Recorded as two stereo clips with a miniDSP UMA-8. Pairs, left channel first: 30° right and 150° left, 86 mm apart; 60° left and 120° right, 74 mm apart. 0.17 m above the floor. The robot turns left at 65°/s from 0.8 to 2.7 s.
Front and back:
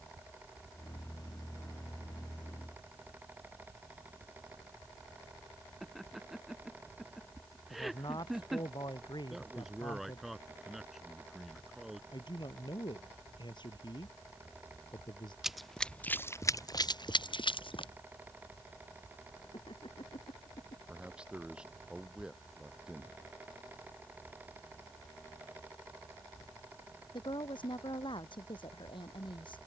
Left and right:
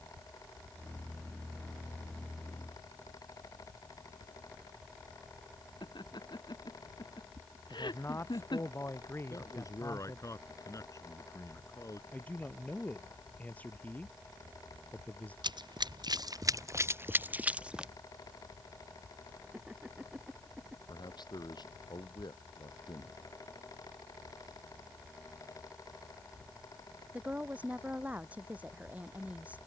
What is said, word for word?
It was not Schoolboy Grease. That was that where I caught the connection between a college... I do not know it, answered he, but the vis... Perhaps there is a wit left in it. The girl was never allowed to visit her Aunt Annice.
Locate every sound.
5.8 s laughter: 60° left
7.7 s a man speaking: 5° left
9.3 s a man speaking: 65° left
12.1 s a man speaking: 10° right
15.4 s running footsteps: 125° right; by 17.9 s 40° right
19.5 s laughter: 40° right
20.9 s a man speaking: 70° left
27.1 s a woman speaking: 50° right